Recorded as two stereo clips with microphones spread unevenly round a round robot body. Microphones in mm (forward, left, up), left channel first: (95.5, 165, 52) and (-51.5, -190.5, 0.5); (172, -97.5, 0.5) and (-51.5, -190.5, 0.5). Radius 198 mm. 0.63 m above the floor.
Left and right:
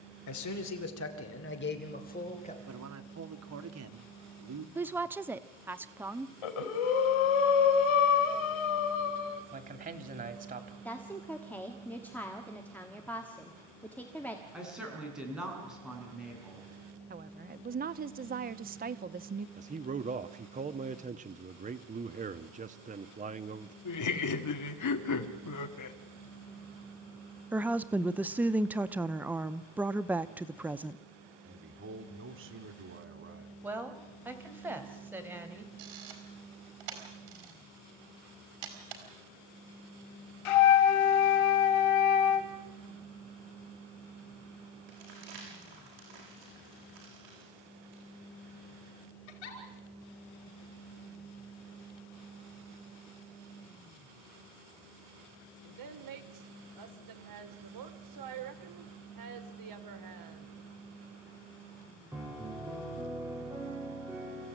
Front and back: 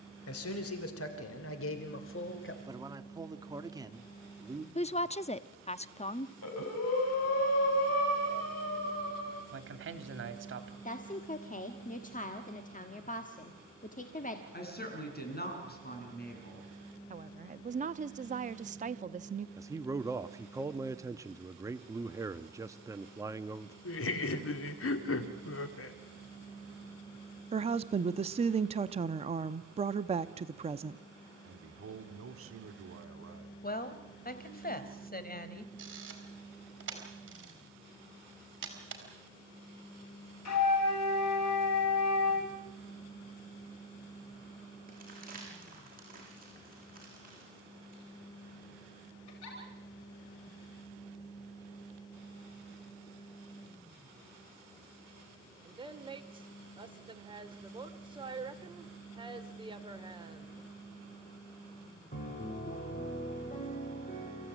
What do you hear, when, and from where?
0.3 s a man speaking: 25° left, 3 m; by 2.6 s 10° right, 3.5 m
2.7 s a man speaking: 85° right, 1.6 m
4.8 s a woman speaking: 35° right, 0.8 m
6.4 s breathing: 70° left, 3.5 m
9.5 s a man speaking: 170° right, 1.7 m
10.8 s a woman speaking: 25° right, 1.6 m
14.5 s a woman speaking: 25° right, 6.5 m
17.1 s a woman speaking: 135° right, 0.7 m
19.6 s a man speaking: 95° right, 0.7 m
23.9 s laughter: 30° left, 1.9 m
27.5 s a woman speaking: 175° right, 0.6 m
31.4 s a man speaking: 160° right, 1.9 m
33.6 s a woman speaking: 30° right, 3 m
35.8 s a camera shutter: 125° right, 5 m
40.5 s a flute: 70° left, 1.8 m
44.9 s crumpling: 105° right, 8 m
49.3 s a giggle: 55° left, 5 m
55.6 s a woman speaking: 90° right, 2.5 m
62.1 s a piano: 30° right, 7 m